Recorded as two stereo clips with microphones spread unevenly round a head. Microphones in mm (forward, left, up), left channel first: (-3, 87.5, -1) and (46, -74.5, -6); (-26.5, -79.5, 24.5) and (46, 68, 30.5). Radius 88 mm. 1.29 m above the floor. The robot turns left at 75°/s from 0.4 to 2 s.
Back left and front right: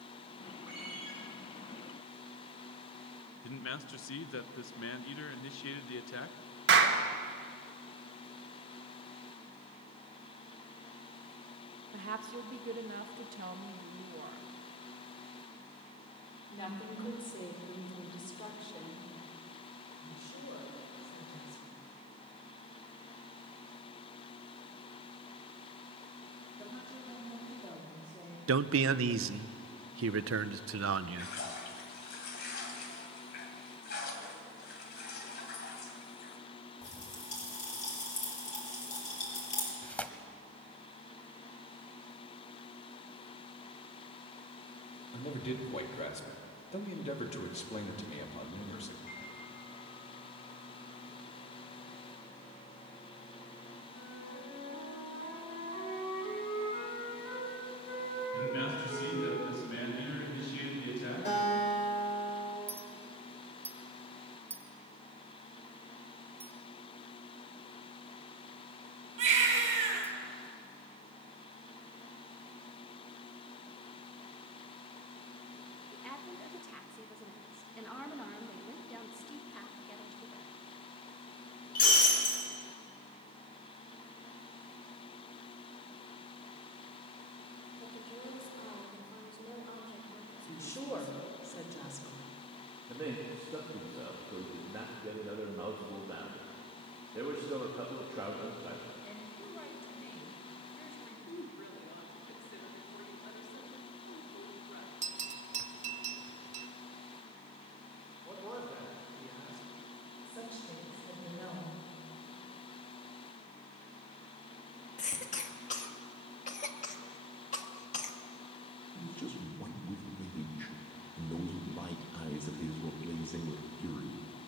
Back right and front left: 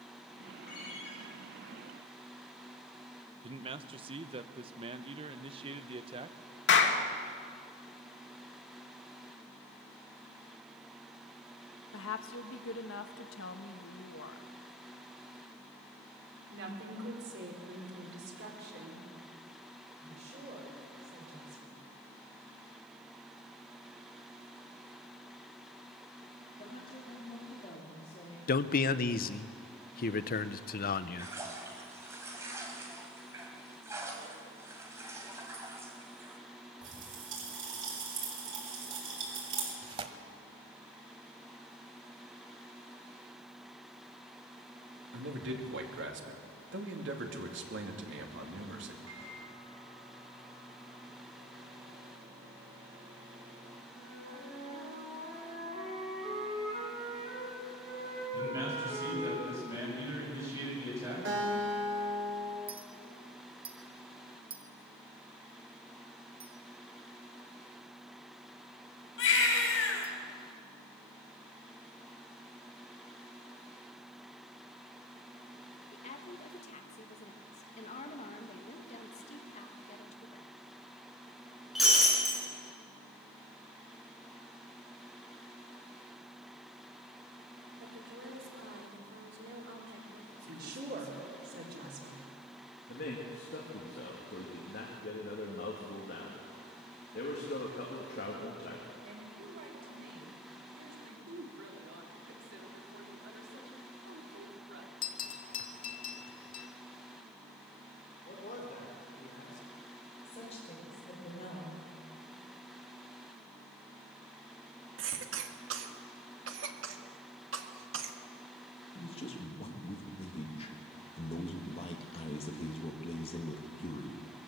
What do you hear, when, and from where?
0.7 s a ringtone: 150° right, 9.5 m; by 1.1 s 175° left, 9.5 m
3.4 s a man speaking: 125° left, 0.7 m
6.7 s a clap: 105° right, 1.8 m
11.9 s a woman speaking: 120° right, 1.2 m
16.5 s a woman speaking: 45° left, 4 m
20.0 s a woman speaking: 115° left, 5.5 m
26.6 s a woman speaking: 175° right, 2.5 m
28.5 s a man speaking: 80° right, 0.8 m
31.2 s a splash: 135° left, 2.5 m
36.8 s a pop: 60° left, 8 m
39.8 s tearing paper: 35° left, 1.3 m
45.1 s a man speaking: 55° left, 2.5 m
49.1 s a microwave: 75° left, 7.5 m
53.9 s a flute: 110° left, 9.5 m
58.3 s a man speaking: 140° left, 8.5 m
61.2 s a guitar: 55° left, 5.5 m
62.7 s a clink: 5° left, 1.4 m
69.2 s a baby crying: 125° right, 5 m
75.9 s a woman speaking: 170° right, 1.6 m
81.8 s breaking glass: 155° left, 6 m
87.8 s a woman speaking: 50° left, 4 m
90.4 s a woman speaking: 35° left, 4 m
92.9 s a man speaking: 150° right, 2.5 m
99.0 s a woman speaking: 30° left, 5 m
101.3 s a woman speaking: 80° left, 3.5 m
105.0 s a bell: 105° right, 1.1 m
108.2 s a man speaking: 165° right, 4 m
110.2 s a woman speaking: 170° right, 6 m
115.0 s a cough: 60° left, 1.9 m
119.0 s a man speaking: 175° right, 1.9 m